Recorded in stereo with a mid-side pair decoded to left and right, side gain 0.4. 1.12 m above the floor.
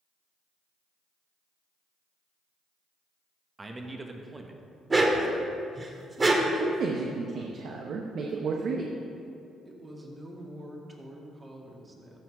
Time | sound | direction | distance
3.6 | a man speaking | 25° right | 1.3 m
4.9 | a dog barking | 35° right | 1.5 m
6.5 | a man speaking | 70° right | 0.9 m
9.7 | a woman speaking | 25° right | 2 m